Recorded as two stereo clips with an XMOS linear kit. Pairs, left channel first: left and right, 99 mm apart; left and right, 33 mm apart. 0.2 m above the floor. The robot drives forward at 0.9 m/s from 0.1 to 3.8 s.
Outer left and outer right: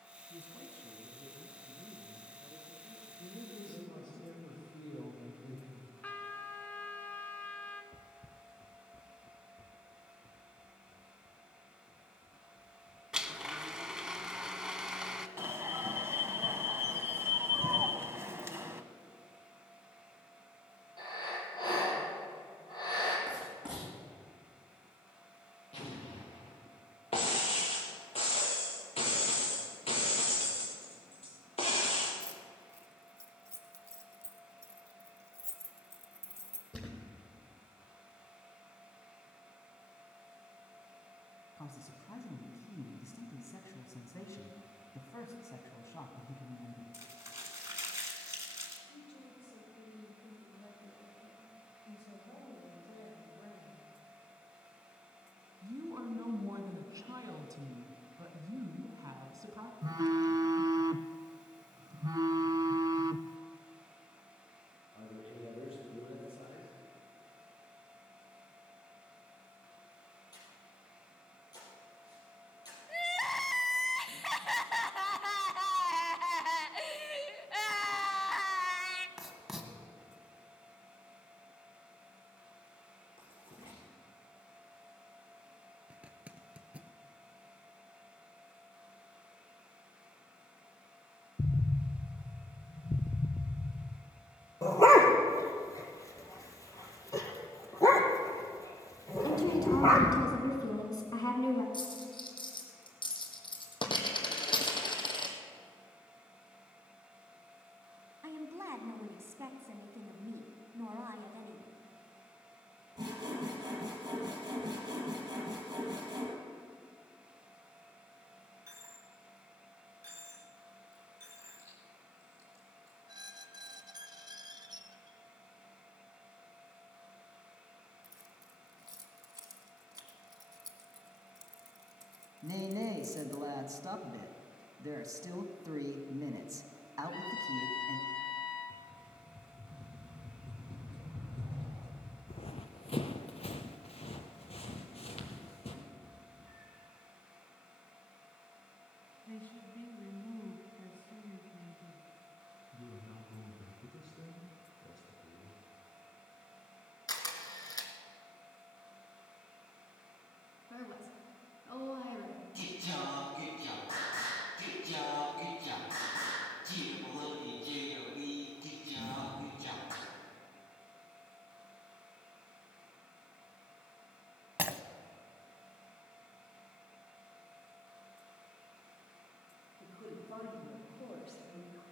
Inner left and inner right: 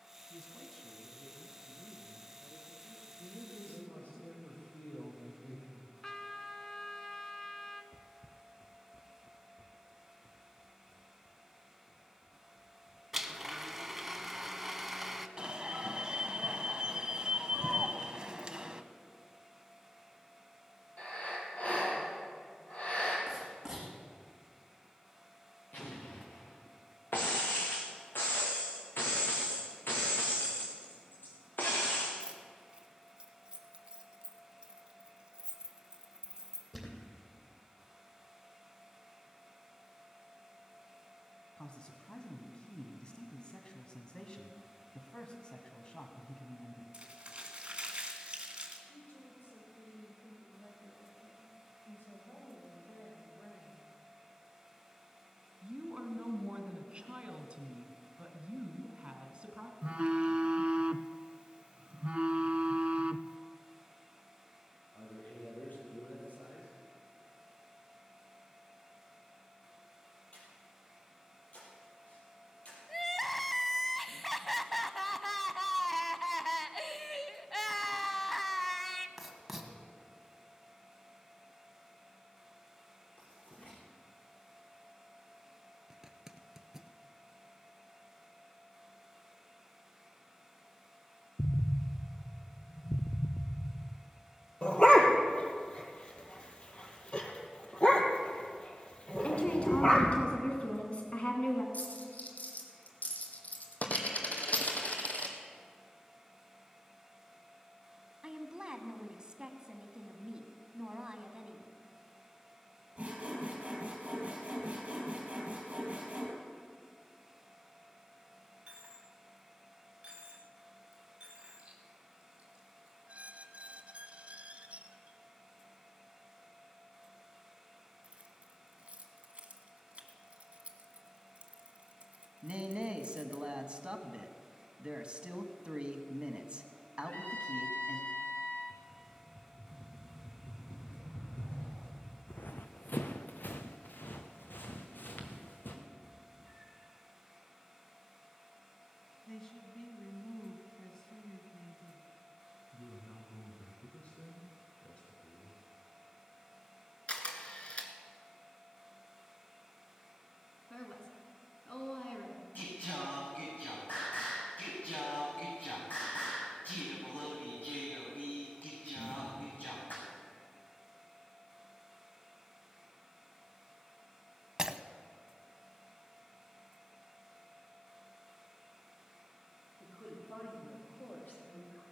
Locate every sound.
0.3 s a man speaking: 20° left (ahead or behind), 1.5 m; by 4.2 s 10° left (ahead or behind), 4 m
3.2 s a man speaking: 55° left (ahead or behind), 3.5 m; by 5.9 s 50° left (ahead or behind), 4 m
6.0 s a trumpet: 15° left (ahead or behind), 1.0 m
7.9 s footsteps: 10° right (ahead or behind), 0.8 m; by 13.0 s 45° left (ahead or behind), 3.5 m
13.1 s a blender: 10° right (ahead or behind), 0.8 m
15.4 s an alarm: 25° right (ahead or behind), 0.8 m
21.0 s breathing: 45° left (ahead or behind), 3.5 m
23.3 s writing: 10° right (ahead or behind), 7 m
25.7 s an explosion: 70° left (ahead or behind), 4.5 m
27.1 s breaking glass: 85° left, 3.5 m
32.2 s keys jangling: 30° right (ahead or behind), 1.2 m
36.7 s a thud: 5° left (ahead or behind), 2.5 m
41.6 s a man speaking: 30° left (ahead or behind), 1.5 m
46.9 s crumpling: 30° right (ahead or behind), 2.5 m
48.9 s a woman speaking: 80° left, 6.5 m
55.6 s a woman speaking: 35° right (ahead or behind), 1.6 m
59.8 s a phone buzzing: 40° right (ahead or behind), 0.5 m
64.9 s a man speaking: 65° left (ahead or behind), 5.5 m
70.3 s breathing: 40° left (ahead or behind), 6 m
72.9 s crying: centre (ahead or behind), 0.5 m
79.2 s writing: centre (ahead or behind), 1.8 m
83.2 s writing: 60° left (ahead or behind), 6.5 m
85.9 s a zipper: 15° right (ahead or behind), 0.9 m
91.4 s an explosion: 50° left (ahead or behind), 0.7 m
94.6 s a dog barking: 35° left (ahead or behind), 2.0 m
99.2 s a woman speaking: 40° left (ahead or behind), 1.5 m
101.7 s a dropped coin: 55° left (ahead or behind), 1.9 m
108.2 s a woman speaking: 25° right (ahead or behind), 1.3 m
113.0 s sawing: 40° right (ahead or behind), 3.5 m
118.7 s a dropped coin: 30° right (ahead or behind), 3 m
123.1 s a squeak: 45° right (ahead or behind), 0.8 m
128.0 s keys jangling: 40° right (ahead or behind), 1.3 m
132.4 s a man speaking: 35° right (ahead or behind), 1.2 m
137.0 s a trumpet: 55° left (ahead or behind), 2.5 m
138.7 s a rattle: 70° left (ahead or behind), 3 m
142.3 s running footsteps: 70° left (ahead or behind), 0.5 m; by 145.7 s 85° left, 2.5 m
145.8 s a cat meowing: 10° left (ahead or behind), 6 m
149.3 s a woman speaking: 15° left (ahead or behind), 1.6 m
152.7 s a man speaking: 40° left (ahead or behind), 2 m
157.1 s a camera shutter: 40° left (ahead or behind), 1.7 m
160.7 s a woman speaking: 30° left (ahead or behind), 2.5 m
162.6 s singing: 70° left (ahead or behind), 7.5 m
168.9 s an explosion: 55° left (ahead or behind), 6 m
174.6 s breaking glass: 20° right (ahead or behind), 0.7 m
179.8 s a woman speaking: 70° left (ahead or behind), 7 m